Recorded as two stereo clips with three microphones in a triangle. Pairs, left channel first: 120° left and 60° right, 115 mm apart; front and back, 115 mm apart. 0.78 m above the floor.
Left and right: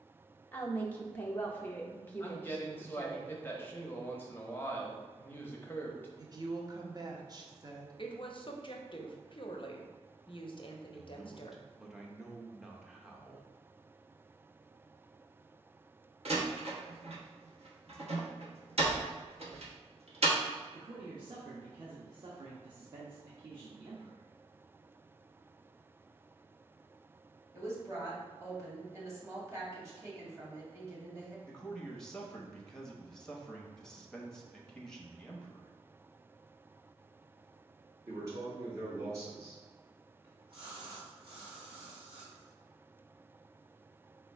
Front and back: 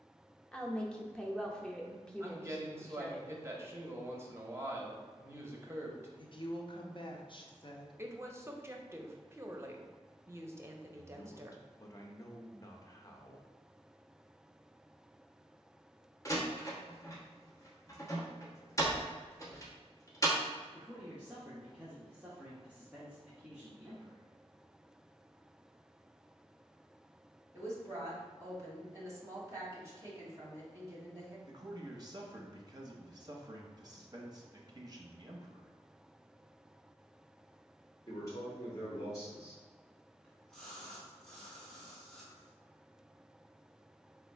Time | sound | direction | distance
0.5 | a woman speaking | 70° left | 0.6 m
2.2 | a man speaking | 160° left | 0.7 m
6.2 | a woman speaking | 20° right | 0.7 m
8.0 | a woman speaking | 120° left | 0.6 m
10.9 | a man speaking | 25° left | 0.6 m
16.2 | a door slam | 60° right | 0.8 m
20.7 | a man speaking | 105° right | 0.8 m
27.5 | a woman speaking | 120° right | 1.6 m
31.5 | a man speaking | 160° right | 0.8 m
38.1 | a man speaking | 30° right | 1.1 m
40.2 | a splash | 85° right | 1.6 m